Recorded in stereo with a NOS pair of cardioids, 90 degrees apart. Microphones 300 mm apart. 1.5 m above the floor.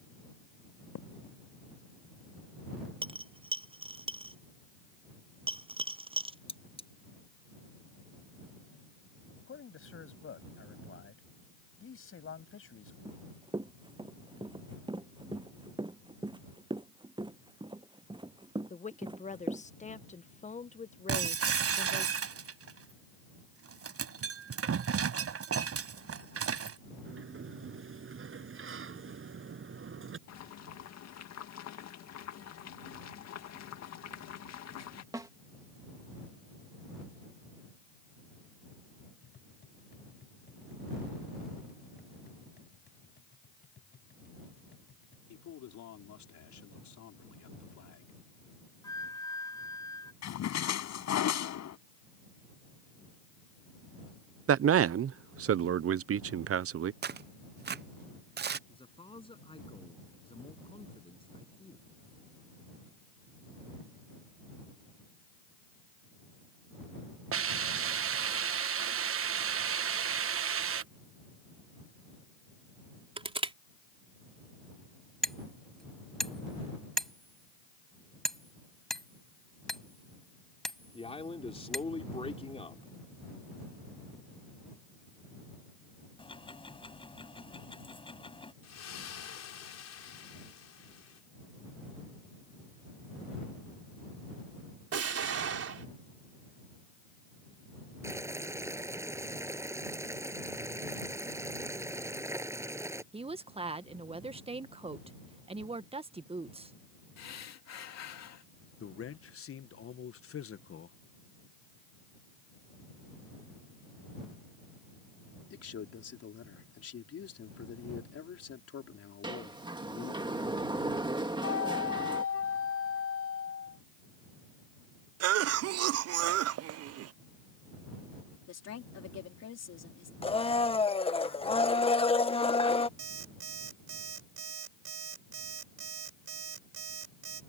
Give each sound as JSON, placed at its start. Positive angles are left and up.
{"t": 0.9, "sound": "a thud", "azimuth_deg": 55}
{"t": 3.0, "sound": "a dropped coin", "azimuth_deg": -20}
{"t": 6.5, "sound": "cutlery clinking", "azimuth_deg": 20}
{"t": 9.4, "sound": "a man speaking", "azimuth_deg": 45}
{"t": 13.1, "sound": "running footsteps", "azimuth_deg": -15}
{"t": 18.7, "sound": "a woman speaking", "azimuth_deg": 25}
{"t": 21.1, "sound": "breaking glass", "azimuth_deg": -50}
{"t": 27.1, "sound": "a sliding door", "azimuth_deg": -45}
{"t": 30.3, "sound": "boiling", "azimuth_deg": 60}
{"t": 35.1, "sound": "a snare drum", "azimuth_deg": -10}
{"t": 39.2, "sound": "tapping", "azimuth_deg": 35}
{"t": 45.3, "sound": "a man speaking", "azimuth_deg": 70}
{"t": 48.8, "sound": "a flute", "azimuth_deg": 10}
{"t": 50.2, "sound": "a splash", "azimuth_deg": 65}
{"t": 54.5, "sound": "a man speaking", "azimuth_deg": -50}
{"t": 57.0, "sound": "tearing paper", "azimuth_deg": -35}
{"t": 58.7, "sound": "a man speaking", "azimuth_deg": 15}
{"t": 67.3, "sound": "a hiss", "azimuth_deg": -45}
{"t": 73.2, "sound": "crushing", "azimuth_deg": -20}
{"t": 75.2, "sound": "hammering", "azimuth_deg": 0}
{"t": 80.9, "sound": "a man speaking", "azimuth_deg": 20}
{"t": 86.2, "sound": "ticking", "azimuth_deg": 15}
{"t": 88.6, "sound": "a splash", "azimuth_deg": 55}
{"t": 94.9, "sound": "an explosion", "azimuth_deg": -50}
{"t": 98.0, "sound": "boiling", "azimuth_deg": -10}
{"t": 103.1, "sound": "a woman speaking", "azimuth_deg": -20}
{"t": 107.2, "sound": "breathing", "azimuth_deg": 60}
{"t": 108.8, "sound": "a man speaking", "azimuth_deg": 45}
{"t": 115.5, "sound": "a man speaking", "azimuth_deg": 50}
{"t": 119.2, "sound": "a sliding door", "azimuth_deg": -15}
{"t": 121.4, "sound": "a flute", "azimuth_deg": 45}
{"t": 125.2, "sound": "a cough", "azimuth_deg": -55}
{"t": 128.5, "sound": "a woman speaking", "azimuth_deg": 55}
{"t": 130.2, "sound": "a blender", "azimuth_deg": 20}
{"t": 133.0, "sound": "an alarm clock", "azimuth_deg": -50}